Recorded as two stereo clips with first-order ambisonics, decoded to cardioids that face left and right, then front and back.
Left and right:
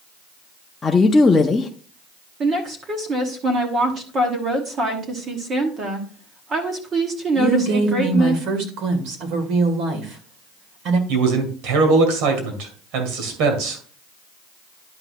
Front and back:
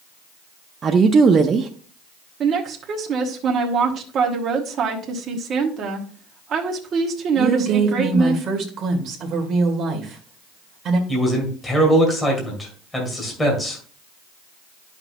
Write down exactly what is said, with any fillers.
How do you do, Lily? The next Christmas, when I walked by the roadside to see Santa, I was pleased to notice a great... You gave me my first glimpse of a real life. And he was in terrible excitement and suspense.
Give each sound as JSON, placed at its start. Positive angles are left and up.
{"t": 0.8, "sound": "a woman speaking", "azimuth_deg": 150, "distance_m": 0.6}
{"t": 2.4, "sound": "a woman speaking", "azimuth_deg": -140, "distance_m": 1.2}
{"t": 7.3, "sound": "a woman speaking", "azimuth_deg": -125, "distance_m": 2.0}
{"t": 11.1, "sound": "a man speaking", "azimuth_deg": -85, "distance_m": 2.5}